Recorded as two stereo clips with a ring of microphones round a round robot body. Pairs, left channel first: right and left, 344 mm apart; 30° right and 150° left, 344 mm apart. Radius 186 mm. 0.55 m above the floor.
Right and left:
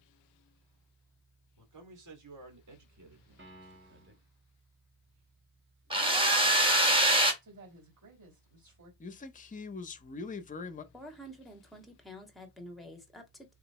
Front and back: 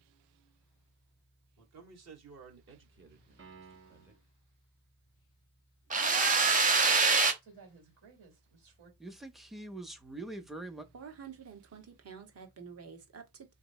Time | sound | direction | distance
1.6 | a man speaking | 115° left | 2.5 m
3.4 | a piano | 125° left | 1.5 m
5.9 | a drill | 140° left | 1.3 m
7.4 | a woman speaking | 130° left | 3 m
9.0 | a man speaking | 120° right | 0.7 m
10.9 | a woman speaking | straight behind | 1.4 m